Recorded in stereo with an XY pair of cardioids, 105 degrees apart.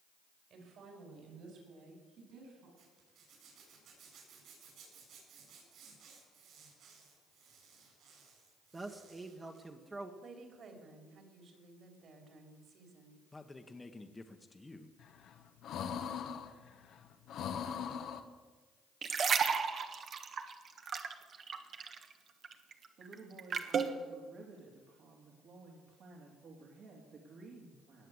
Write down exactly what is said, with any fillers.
And finally, in this way, he did fall. Thus, Abe helped him throw. Lady Clavering had usually lived there during the season. Not that it can make any difference to you. The little boy was riveted upon the glowing planet overhead, the green planet.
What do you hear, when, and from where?
0.5 s a woman speaking: 65° right, 5.5 m; by 2.7 s 70° right, 9 m
2.8 s a zipper: 70° right, 9 m
8.7 s a man speaking: 25° right, 1.4 m
10.2 s a woman speaking: 55° right, 3.5 m
13.3 s a man speaking: 20° left, 1.2 m
15.0 s breathing: 70° left, 1.2 m
19.0 s a splash: 50° right, 1.4 m
23.0 s a woman speaking: 65° right, 3 m